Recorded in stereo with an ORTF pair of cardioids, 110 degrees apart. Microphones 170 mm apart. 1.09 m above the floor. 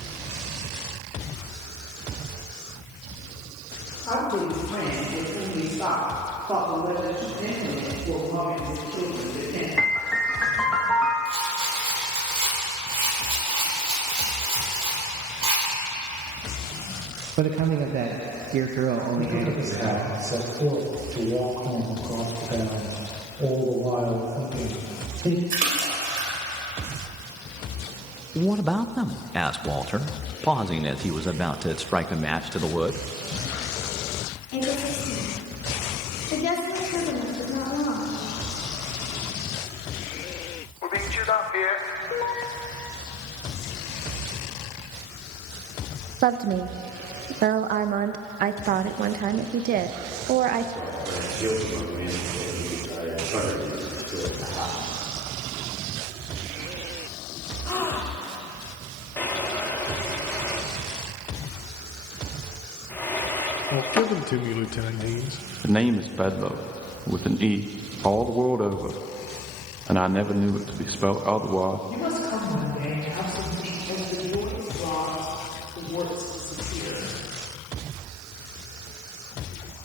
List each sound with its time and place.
4.1 s a woman speaking: 25° left, 4 m; by 9.7 s 65° right, 5 m
9.8 s a piano: 5° left, 1.4 m
11.2 s a rattle: 35° right, 5 m
17.4 s a man speaking: 60° right, 0.8 m
19.2 s a man speaking: 20° right, 3.5 m
25.5 s a splash: 55° right, 2.5 m
28.4 s a man speaking: 5° right, 0.5 m
34.5 s a woman speaking: 70° left, 3 m
40.8 s a man speaking: 40° left, 0.6 m
46.2 s a woman speaking: 60° right, 0.6 m
50.8 s a man speaking: 20° right, 3.5 m
57.6 s a gasp: 15° left, 1.4 m
59.2 s a drawer: 10° left, 1.3 m
63.7 s a man speaking: 60° left, 0.6 m
65.6 s a man speaking: 5° right, 0.7 m
71.9 s a woman speaking: 55° left, 3.5 m
73.9 s a woman speaking: 50° left, 3.5 m